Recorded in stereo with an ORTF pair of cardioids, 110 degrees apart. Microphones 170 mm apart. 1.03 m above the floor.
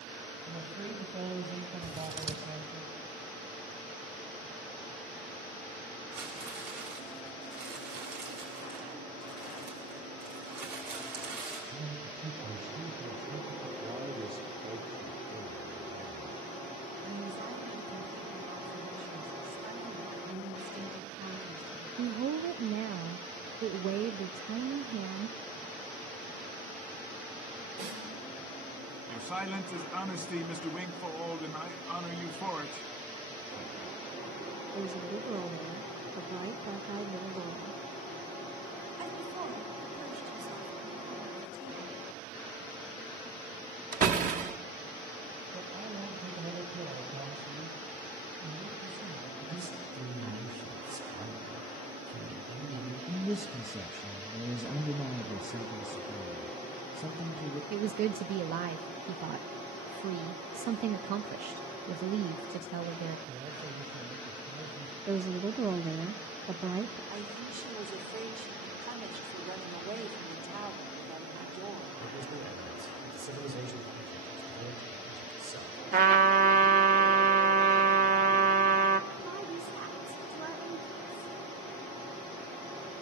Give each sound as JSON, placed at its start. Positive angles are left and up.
{"t": 0.5, "sound": "a woman speaking", "azimuth_deg": -35, "distance_m": 5.0}
{"t": 1.8, "sound": "scissors", "azimuth_deg": -35, "distance_m": 3.5}
{"t": 6.1, "sound": "crumpling", "azimuth_deg": -70, "distance_m": 7.5}
{"t": 11.7, "sound": "a man speaking", "azimuth_deg": -45, "distance_m": 4.5}
{"t": 13.8, "sound": "a man speaking", "azimuth_deg": -30, "distance_m": 3.0}
{"t": 17.0, "sound": "a woman speaking", "azimuth_deg": -40, "distance_m": 4.5}
{"t": 22.0, "sound": "a woman speaking", "azimuth_deg": -70, "distance_m": 0.6}
{"t": 27.8, "sound": "a snare drum", "azimuth_deg": -60, "distance_m": 4.0}
{"t": 29.1, "sound": "a man speaking", "azimuth_deg": -5, "distance_m": 1.1}
{"t": 34.7, "sound": "a woman speaking", "azimuth_deg": -25, "distance_m": 0.8}
{"t": 39.0, "sound": "a woman speaking", "azimuth_deg": -45, "distance_m": 5.0}
{"t": 43.9, "sound": "a door slam", "azimuth_deg": -50, "distance_m": 1.2}
{"t": 45.5, "sound": "a man speaking", "azimuth_deg": -40, "distance_m": 7.0}
{"t": 49.4, "sound": "a man speaking", "azimuth_deg": -45, "distance_m": 4.5}
{"t": 53.1, "sound": "a man speaking", "azimuth_deg": 0, "distance_m": 0.9}
{"t": 57.7, "sound": "a woman speaking", "azimuth_deg": -60, "distance_m": 0.5}
{"t": 63.3, "sound": "a man speaking", "azimuth_deg": -35, "distance_m": 4.0}
{"t": 65.1, "sound": "a woman speaking", "azimuth_deg": -20, "distance_m": 0.6}
{"t": 67.1, "sound": "a man speaking", "azimuth_deg": -50, "distance_m": 2.0}
{"t": 72.0, "sound": "a man speaking", "azimuth_deg": -65, "distance_m": 3.5}
{"t": 75.9, "sound": "a trumpet", "azimuth_deg": -55, "distance_m": 1.2}
{"t": 79.1, "sound": "a woman speaking", "azimuth_deg": -65, "distance_m": 3.0}